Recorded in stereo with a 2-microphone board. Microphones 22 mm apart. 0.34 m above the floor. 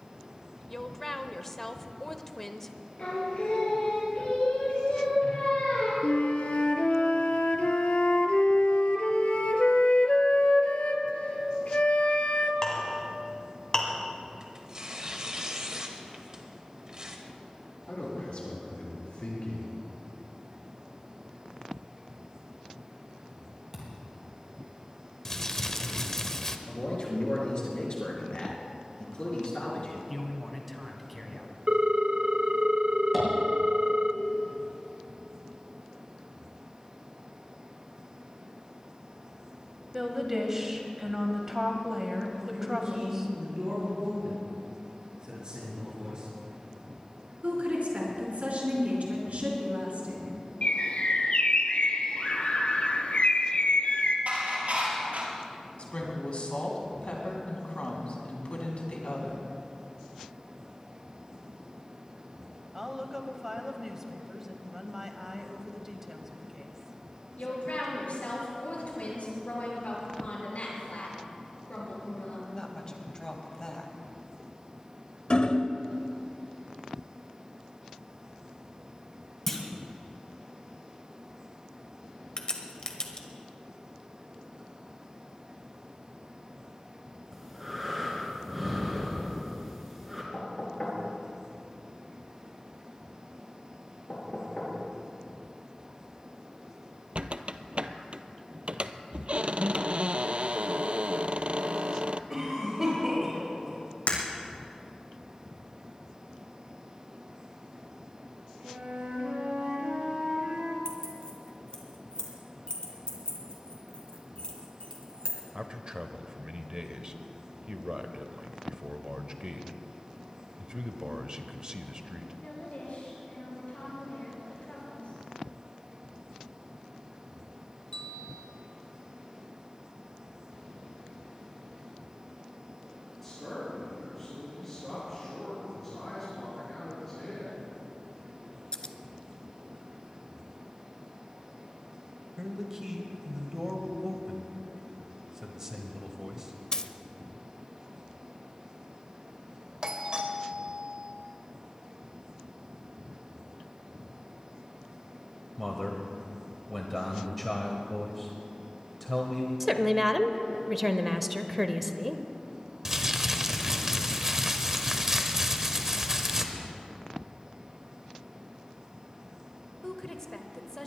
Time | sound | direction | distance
0.7 | a woman speaking | 15° left (ahead or behind) | 0.8 m
3.0 | singing | 55° left (ahead or behind) | 6.5 m
6.0 | a flute | 65° left (ahead or behind) | 1.4 m
12.6 | a clink | 35° left (ahead or behind) | 2 m
14.4 | tearing paper | 30° right (ahead or behind) | 1.6 m
17.9 | a man speaking | 55° left (ahead or behind) | 6 m
23.7 | a thud | 20° right (ahead or behind) | 4 m
25.2 | crumpling | 25° left (ahead or behind) | 0.9 m
26.7 | a man speaking | 45° left (ahead or behind) | 4.5 m
30.1 | a man speaking | centre (ahead or behind) | 2 m
31.7 | a ringtone | 45° right (ahead or behind) | 0.5 m
33.1 | tapping | 5° right (ahead or behind) | 7.5 m
39.9 | a woman speaking | 15° right (ahead or behind) | 2.0 m
42.5 | a man speaking | 40° right (ahead or behind) | 5.5 m
47.4 | a woman speaking | 70° right (ahead or behind) | 5 m
50.6 | a bird | 60° left (ahead or behind) | 1.3 m
54.3 | dishes clattering | 80° right | 5.5 m
55.8 | a woman speaking | 60° left (ahead or behind) | 3.5 m
62.7 | a woman speaking | 15° right (ahead or behind) | 1.6 m
67.4 | a woman speaking | 75° left (ahead or behind) | 6 m
72.5 | a woman speaking | 30° left (ahead or behind) | 2 m
75.3 | hammering | 40° left (ahead or behind) | 0.6 m
79.5 | a clunk | 20° left (ahead or behind) | 2 m
82.4 | a crack | 40° left (ahead or behind) | 1.6 m
87.3 | breathing | 5° right (ahead or behind) | 3.5 m
90.3 | knocking | 45° left (ahead or behind) | 5 m
97.2 | a squeak | 60° right (ahead or behind) | 0.6 m
102.3 | a cough | 20° right (ahead or behind) | 7.5 m
104.1 | breaking glass | 70° left (ahead or behind) | 4 m
108.6 | a flute | 75° right (ahead or behind) | 4 m
110.8 | keys jangling | 45° left (ahead or behind) | 2.5 m
115.5 | a man speaking | 35° right (ahead or behind) | 1.0 m
122.4 | a woman speaking | 80° left | 7 m
127.9 | a bell | 45° left (ahead or behind) | 1.8 m
133.2 | a man speaking | 15° left (ahead or behind) | 5 m
138.7 | scissors | 40° left (ahead or behind) | 0.8 m
142.4 | a man speaking | 20° right (ahead or behind) | 1.4 m
146.7 | a dropped coin | 35° left (ahead or behind) | 0.6 m
149.8 | a doorbell | 35° right (ahead or behind) | 1.5 m
155.6 | a man speaking | 5° left (ahead or behind) | 1.3 m
159.6 | a woman speaking | 5° right (ahead or behind) | 0.9 m
162.8 | crumpling | 20° right (ahead or behind) | 1.1 m
169.8 | a woman speaking | 25° left (ahead or behind) | 1.1 m